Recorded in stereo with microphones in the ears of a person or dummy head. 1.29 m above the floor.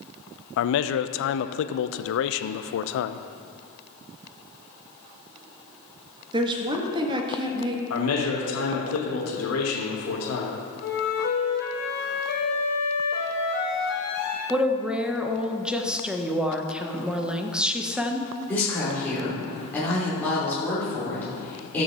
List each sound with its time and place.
0.6 s a man speaking: 70° left (ahead or behind), 0.5 m
6.3 s a woman speaking: 25° right (ahead or behind), 1.5 m
7.9 s a man speaking: 80° left, 1.8 m
10.8 s a flute: 55° left (ahead or behind), 1.6 m
14.5 s a woman speaking: centre (ahead or behind), 1.0 m
18.5 s a woman speaking: 10° left (ahead or behind), 3.5 m